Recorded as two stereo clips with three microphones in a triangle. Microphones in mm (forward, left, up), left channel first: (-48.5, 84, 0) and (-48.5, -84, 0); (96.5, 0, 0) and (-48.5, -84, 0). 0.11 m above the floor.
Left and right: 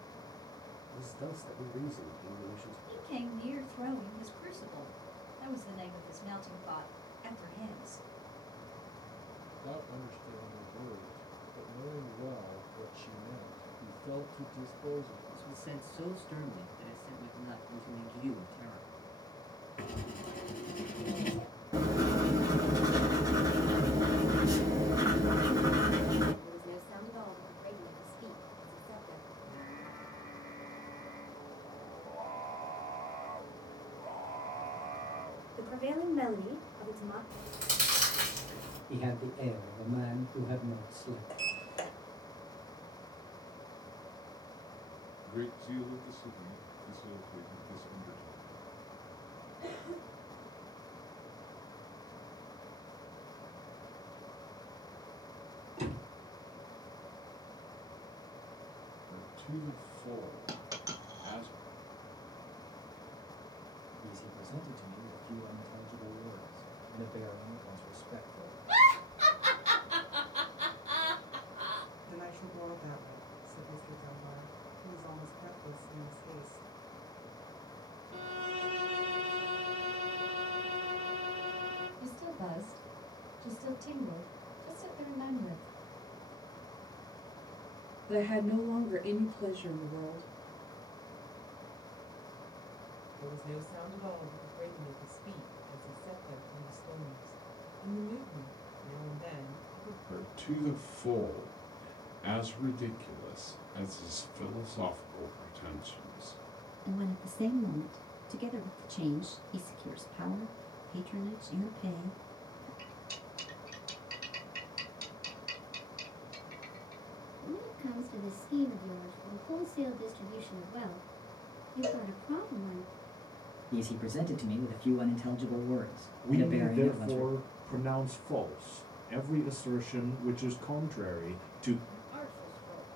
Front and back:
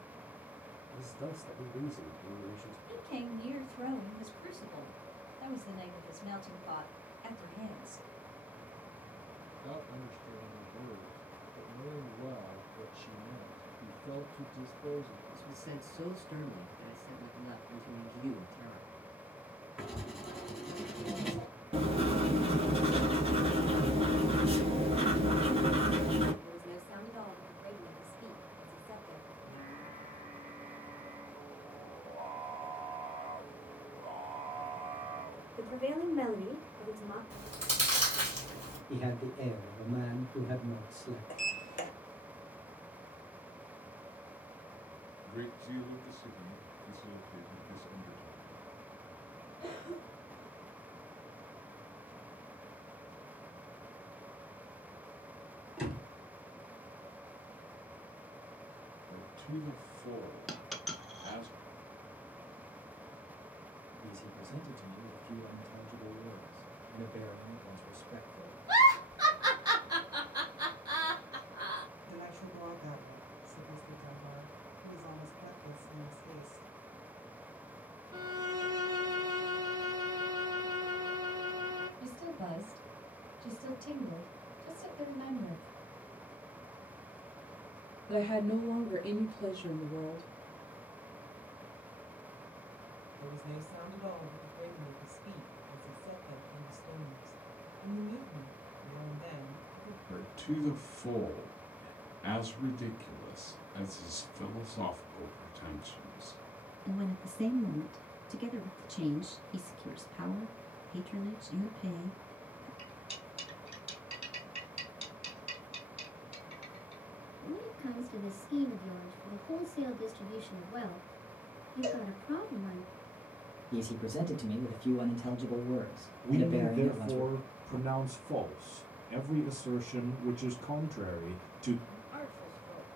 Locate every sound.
0.9 s a man speaking: 30° right, 1.5 m
2.9 s a woman speaking: 120° right, 1.9 m
9.6 s a man speaking: 135° left, 1.5 m
15.3 s a man speaking: 140° right, 1.1 m
19.8 s writing: 120° left, 0.6 m
21.7 s writing: 145° right, 0.6 m
26.4 s a woman speaking: 95° right, 1.7 m
29.4 s singing: 165° left, 1.2 m
35.6 s a woman speaking: 175° right, 1.7 m
37.3 s chewing: 110° right, 1.9 m
38.9 s a man speaking: 80° right, 1.4 m
41.3 s a sliding door: 35° left, 0.5 m
45.2 s a man speaking: 70° left, 1.1 m
49.6 s a cough: 105° right, 2.0 m
55.8 s a door slam: 65° right, 1.6 m
59.1 s a man speaking: 120° right, 1.2 m
60.5 s a dropped coin: 60° right, 0.7 m
64.0 s a man speaking: 100° right, 1.2 m
68.7 s a giggle: 95° right, 1.2 m
72.0 s a woman speaking: 105° right, 2 m
78.1 s a violin: 95° right, 0.5 m
82.0 s a woman speaking: 105° right, 2.5 m
88.1 s a woman speaking: 25° right, 1.4 m
93.2 s a woman speaking: 170° right, 2.5 m
100.1 s a man speaking: 55° left, 1.3 m
106.8 s a woman speaking: 130° left, 1.6 m
112.8 s cutlery clinking: 105° right, 2.0 m
117.4 s a woman speaking: 120° left, 1.4 m
121.8 s a cowbell: 135° right, 2.0 m
123.7 s a man speaking: 5° right, 1.8 m
126.2 s a man speaking: 165° right, 2.5 m
131.9 s a man speaking: 90° right, 1.9 m